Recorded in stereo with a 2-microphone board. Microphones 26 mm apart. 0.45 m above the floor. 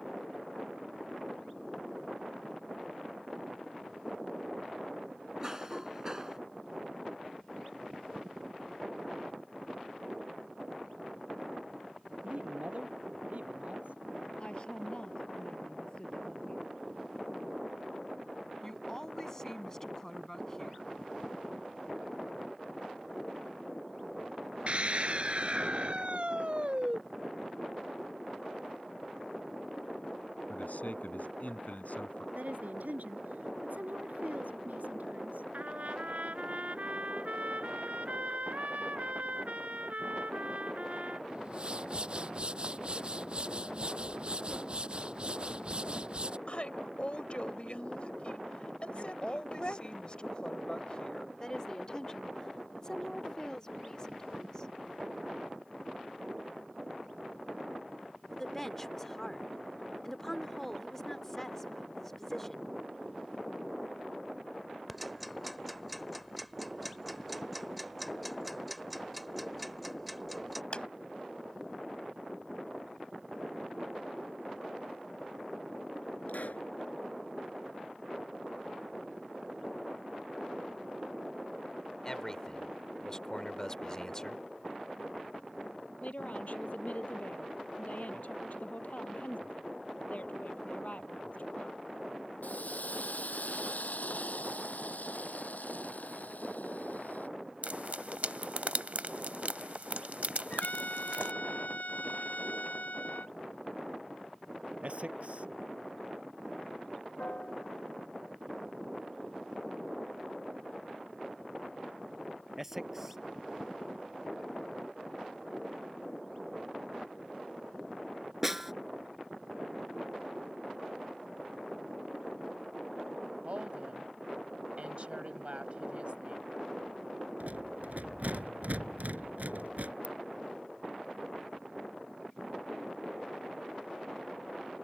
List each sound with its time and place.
5.4 s a cough: 25° right (ahead or behind)
12.2 s a man speaking: 55° right (ahead or behind)
14.4 s a woman speaking: 35° left (ahead or behind)
18.6 s a woman speaking: 15° left (ahead or behind)
24.7 s a scream: 50° right (ahead or behind)
30.5 s a man speaking: 70° left (ahead or behind)
32.4 s a woman speaking: 80° right
35.5 s a trumpet: 65° right (ahead or behind)
41.3 s a whoosh: 35° right (ahead or behind)
46.5 s a woman speaking: 50° left (ahead or behind)
48.9 s a woman speaking: 35° left (ahead or behind)
51.4 s a woman speaking: 30° left (ahead or behind)
58.3 s a woman speaking: 15° left (ahead or behind)
64.9 s ticking: centre (ahead or behind)
70.7 s a clap: 40° left (ahead or behind)
76.3 s a pop: 80° left
82.0 s a man speaking: 30° left (ahead or behind)
86.0 s a woman speaking: 60° left (ahead or behind)
92.4 s a hiss: 80° left
97.6 s frying: 70° right (ahead or behind)
100.5 s a trumpet: 85° left
104.8 s a man speaking: 50° right (ahead or behind)
107.2 s a piano: 70° left (ahead or behind)
112.6 s a man speaking: 15° right (ahead or behind)
118.4 s a snare drum: 15° right (ahead or behind)
123.5 s a woman speaking: 50° right (ahead or behind)
127.4 s a rattle: 85° right
130.0 s a ringtone: 45° right (ahead or behind)